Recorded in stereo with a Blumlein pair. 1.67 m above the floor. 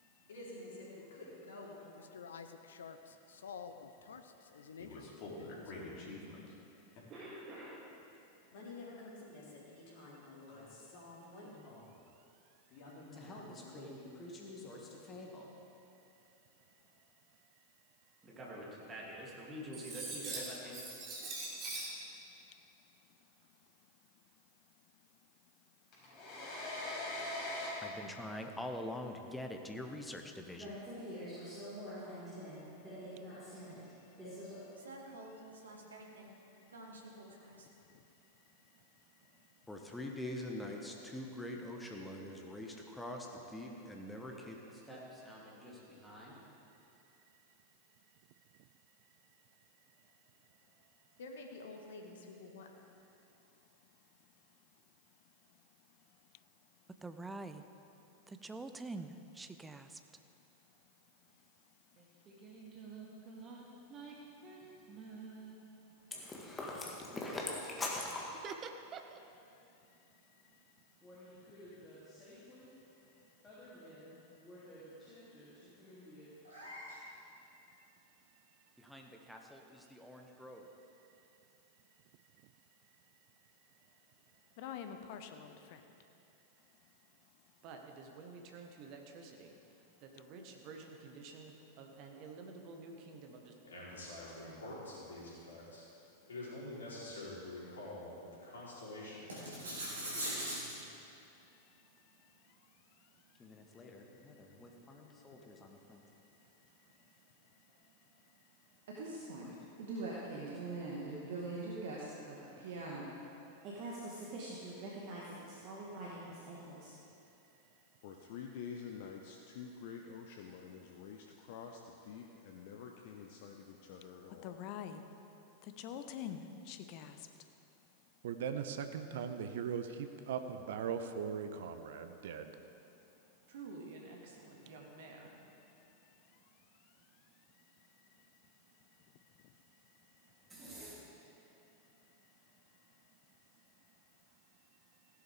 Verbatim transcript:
It is considered good going, Mister Isaac Sharp's Saul of Tarsus, isn't it? He was full of a great achievement. Money never comes amiss at any time on Lord Saul Whitehall. The other to help us create the preacher resorts to fable. The government, that is, the regency that Peter had let me. I've been trying all along to get it to your research division. Computers were so horrifying to them that they could not stand it. This was so cold, sliced everything, vanished in photographs. For three days and nights, two great ocean liners raced across the deep and never came. Steps sounded just behind. There may be old ladies who will want. But the ride. The jolting, she gasped. It's beginning to look a lot like Christmas. When you could have done safely, other men would have attempted to do it. Behind the castle is the orange grove. But I am a partial old friend. But it is when we turn to electricity that the rich virgin condition of an illimitable new kingdom of despair. Emphasize the importance of these effects. It is only necessary to recall the constellation. A few minutes later, another with armed soldiers on the front. At this point, the duet came to an end with Billy Duess at the piano. A class was sufficient to recognize the solid writing of his efforts. For three days and nights, two great ocean liners raced across the deep and never came in sight of each other at all. But the ride, the jolting, she gasped. For then a second time the heroes heaped up a barrel for a comrade, dead. Truly an excellent young man.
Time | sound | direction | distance
0.3 | a woman speaking | 65° left | 3.5 m
1.9 | a man speaking | 65° left | 0.6 m
4.8 | a man speaking | 40° left | 3 m
7.1 | a cough | 35° right | 2.5 m
8.5 | a woman speaking | 50° left | 4 m
10.5 | a man speaking | 40° left | 3.5 m
13.1 | a woman speaking | 25° left | 2 m
18.2 | a man speaking | 25° right | 3 m
19.7 | cutlery clinking | 30° right | 2.5 m
25.9 | a hair dryer | 35° left | 4.5 m
27.8 | a man speaking | 5° left | 1.0 m
30.6 | a woman speaking | 10° right | 4.5 m
34.8 | a woman speaking | 70° right | 1.8 m
39.7 | a man speaking | 5° left | 1.1 m
44.7 | a man speaking | straight ahead | 3.5 m
51.2 | a woman speaking | 60° left | 1.6 m
56.9 | a woman speaking | 10° right | 0.6 m
62.0 | singing | 30° right | 2.0 m
66.1 | chewing | 15° left | 1.8 m
68.3 | laughter | 30° right | 0.9 m
71.0 | a woman speaking | 15° left | 3 m
76.5 | a cat meowing | 65° right | 4 m
78.8 | a man speaking | straight ahead | 1.2 m
84.6 | a woman speaking | 50° left | 0.9 m
87.6 | a man speaking | 40° right | 1.5 m
93.6 | a man speaking | 70° left | 4 m
99.3 | writing | 70° right | 4 m
103.3 | a man speaking | 20° left | 1.6 m
108.9 | a woman speaking | 55° right | 1.7 m
113.6 | a woman speaking | 40° right | 1.8 m
118.0 | a man speaking | 50° left | 0.7 m
124.3 | a woman speaking | 45° left | 0.9 m
128.2 | a man speaking | 60° right | 0.7 m
133.5 | a woman speaking | 55° right | 2.0 m
140.4 | a zipper | 15° right | 3.5 m